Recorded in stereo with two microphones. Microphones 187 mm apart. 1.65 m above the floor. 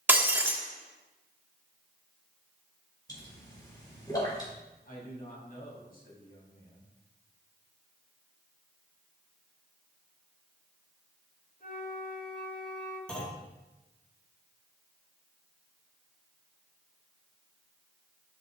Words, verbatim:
I do not know, said the young man.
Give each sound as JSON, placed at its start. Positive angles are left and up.
{"t": 0.1, "sound": "breaking glass", "side_deg": -10, "distance_m": 1.2}
{"t": 3.1, "sound": "a pop", "side_deg": 20, "distance_m": 4.0}
{"t": 4.9, "sound": "a man speaking", "side_deg": 55, "distance_m": 3.0}
{"t": 11.6, "sound": "a flute", "side_deg": 55, "distance_m": 5.0}
{"t": 13.1, "sound": "a clunk", "side_deg": 5, "distance_m": 3.0}